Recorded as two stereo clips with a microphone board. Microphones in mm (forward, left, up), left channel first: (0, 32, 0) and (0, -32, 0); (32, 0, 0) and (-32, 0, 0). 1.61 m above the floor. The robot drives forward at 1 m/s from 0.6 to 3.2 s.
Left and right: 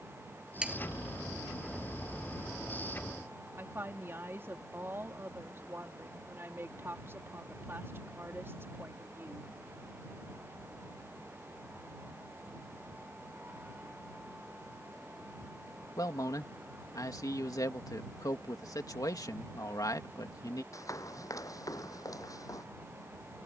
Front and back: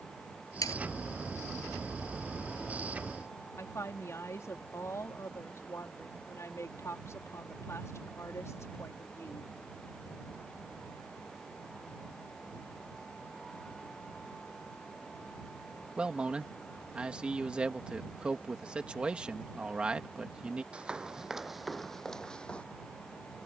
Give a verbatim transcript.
I find the eyes of all others wandering when I make talks upon the plastic artist's point of view. Well, Mona, I see you was able to cope with the situation all right, but you need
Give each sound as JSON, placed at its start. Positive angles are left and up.
{"t": 0.6, "sound": "sawing", "azimuth_deg": -20}
{"t": 3.6, "sound": "a woman speaking", "azimuth_deg": -40}
{"t": 16.0, "sound": "a man speaking", "azimuth_deg": 110}
{"t": 20.7, "sound": "running footsteps", "azimuth_deg": 110}